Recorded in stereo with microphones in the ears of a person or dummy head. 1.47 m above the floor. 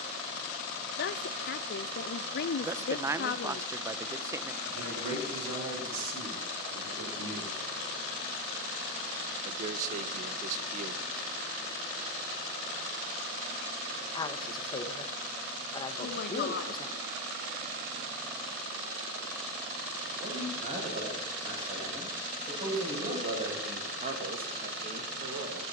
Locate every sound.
1.0 s a woman speaking: 50° left (ahead or behind), 0.6 m
2.6 s a man speaking: 20° right (ahead or behind), 0.7 m
4.7 s a man speaking: 75° right (ahead or behind), 7.5 m
9.4 s a man speaking: 40° right (ahead or behind), 1.1 m
14.1 s a woman speaking: 20° left (ahead or behind), 1.7 m
16.0 s a woman speaking: 65° left (ahead or behind), 1.6 m
20.2 s a man speaking: 45° right (ahead or behind), 9.5 m
24.0 s a man speaking: 50° right (ahead or behind), 2 m